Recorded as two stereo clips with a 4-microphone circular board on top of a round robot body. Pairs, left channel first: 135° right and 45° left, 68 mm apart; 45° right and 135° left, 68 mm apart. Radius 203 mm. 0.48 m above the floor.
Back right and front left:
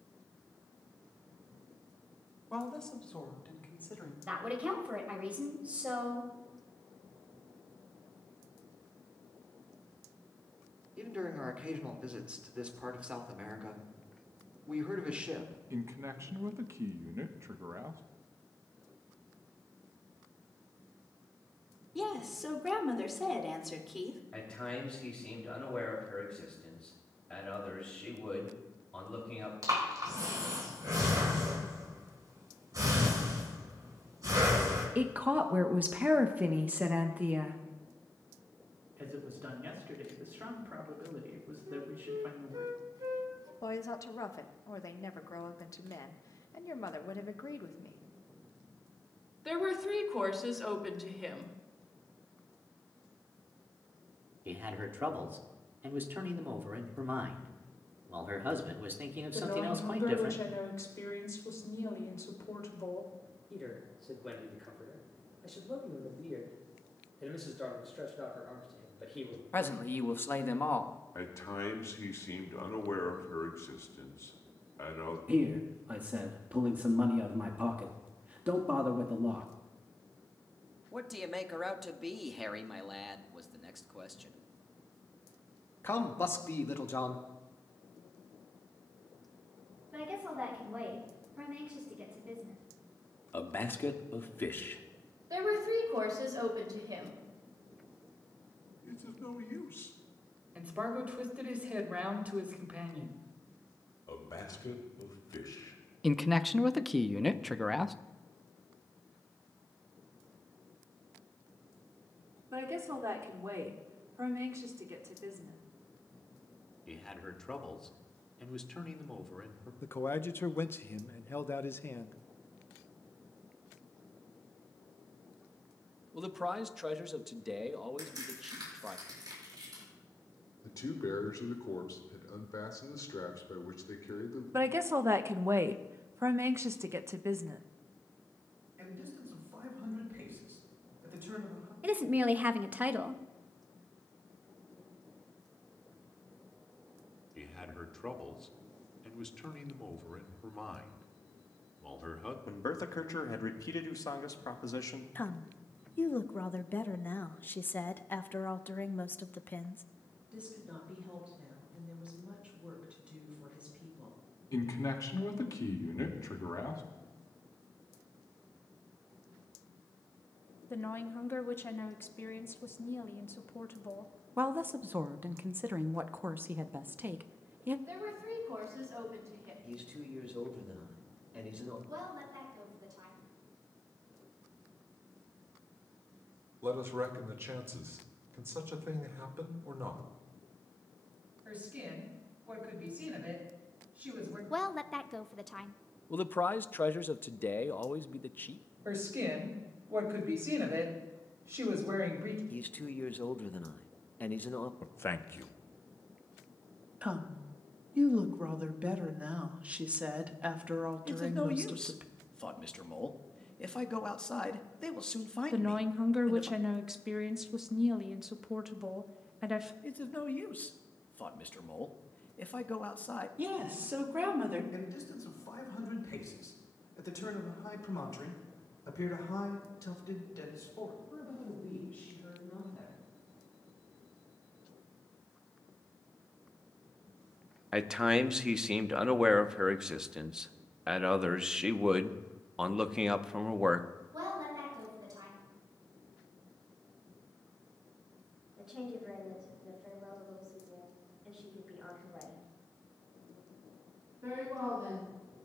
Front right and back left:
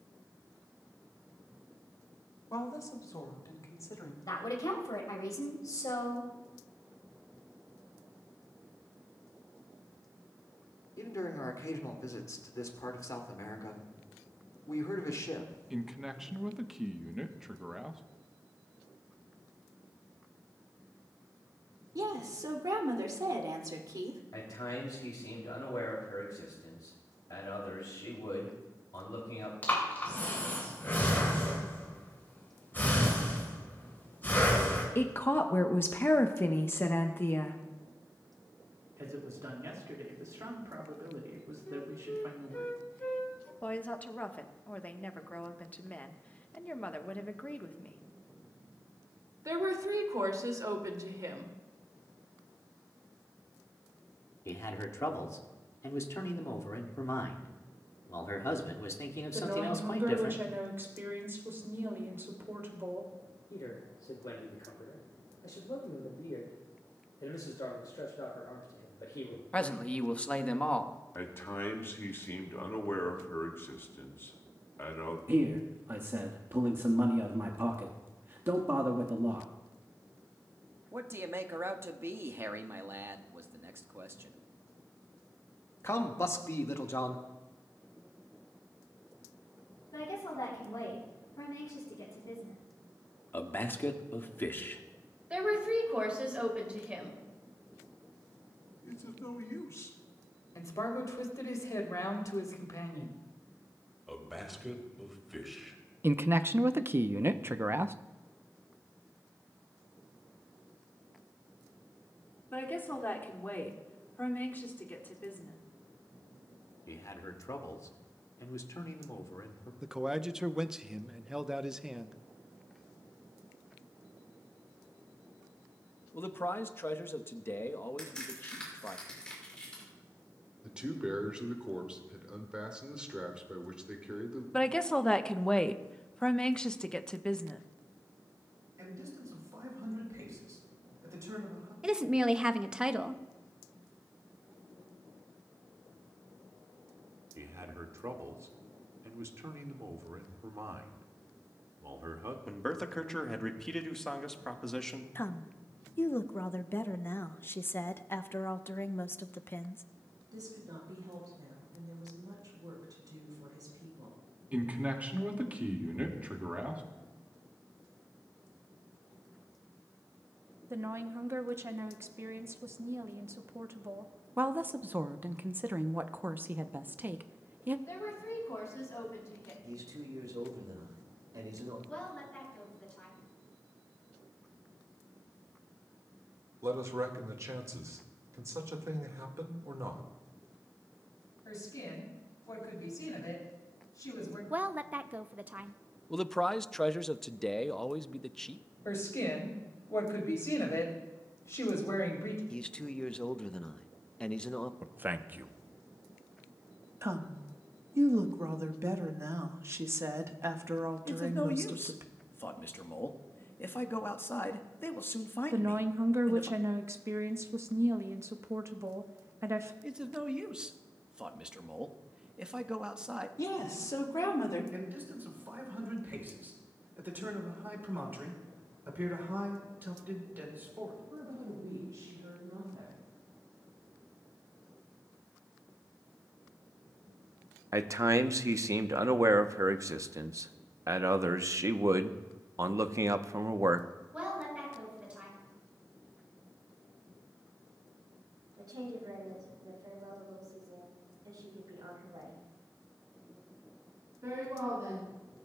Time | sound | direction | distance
2.5 | a woman speaking | 50° right | 2.5 m
4.2 | a woman speaking | 25° right | 4 m
11.0 | a man speaking | 25° right | 2 m
15.7 | a man speaking | 55° left | 1.0 m
21.9 | a woman speaking | 130° left | 2.5 m
24.3 | a man speaking | 60° right | 3 m
29.6 | breathing | 15° left | 5.5 m
35.0 | a woman speaking | 10° right | 1.0 m
39.0 | a man speaking | 100° left | 2 m
41.7 | a flute | 20° left | 1.6 m
43.6 | a woman speaking | 110° right | 1.3 m
49.5 | a woman speaking | 130° left | 2 m
54.5 | a man speaking | 10° right | 2 m
59.3 | a woman speaking | 175° right | 3 m
63.5 | a man speaking | 45° right | 2.5 m
69.5 | a man speaking | 105° right | 1.2 m
71.2 | a man speaking | 95° right | 2 m
75.3 | a man speaking | 100° left | 1.4 m
80.9 | a man speaking | 130° left | 1.3 m
85.8 | a man speaking | 85° right | 1.6 m
89.9 | a woman speaking | 20° right | 6.5 m
93.3 | a man speaking | 90° right | 1.6 m
95.3 | a woman speaking | 65° left | 4.5 m
98.8 | a man speaking | 85° right | 2 m
100.5 | a man speaking | 20° right | 2.5 m
104.1 | a man speaking | 140° right | 3 m
106.0 | a man speaking | 135° left | 0.8 m
112.5 | a woman speaking | 10° left | 2 m
116.9 | a man speaking | 55° right | 1.9 m
119.8 | a man speaking | 150° right | 0.8 m
126.1 | a man speaking | 35° right | 1.1 m
128.0 | a crack | 30° left | 5.5 m
130.6 | a man speaking | 150° right | 2.5 m
134.5 | a woman speaking | 25° left | 1.0 m
138.8 | a man speaking | 100° left | 6 m
141.8 | a woman speaking | 70° left | 1.0 m
147.3 | a man speaking | 145° left | 1.7 m
152.4 | a man speaking | 125° right | 1.4 m
155.2 | a woman speaking | 85° right | 0.9 m
160.3 | a woman speaking | 115° left | 6 m
164.5 | a man speaking | 160° right | 2.0 m
170.7 | a woman speaking | 175° left | 1.0 m
174.4 | a woman speaking | 90° left | 0.8 m
177.9 | a woman speaking | straight ahead | 6.5 m
179.6 | a man speaking | 115° left | 3 m
181.9 | a woman speaking | 25° left | 8 m
186.6 | a man speaking | 95° left | 1.8 m
191.4 | a woman speaking | 20° right | 7.5 m
194.5 | a woman speaking | 145° left | 0.7 m
196.1 | a man speaking | 120° right | 0.7 m
198.8 | a woman speaking | straight ahead | 4 m
202.5 | a man speaking | 105° right | 0.9 m
204.8 | a man speaking | 175° right | 0.9 m
207.0 | a woman speaking | 110° left | 1.2 m
211.1 | a man speaking | 65° right | 1.3 m
215.5 | a woman speaking | 125° left | 1.1 m
219.8 | a man speaking | 165° right | 1.2 m
223.4 | a woman speaking | 15° right | 2 m
224.7 | a man speaking | 170° right | 4 m
231.1 | a woman speaking | 155° left | 5 m
237.7 | a man speaking | 120° left | 0.9 m
244.1 | a woman speaking | 65° left | 6.5 m
248.6 | a woman speaking | 125° left | 7.5 m
254.2 | a woman speaking | 90° left | 7.5 m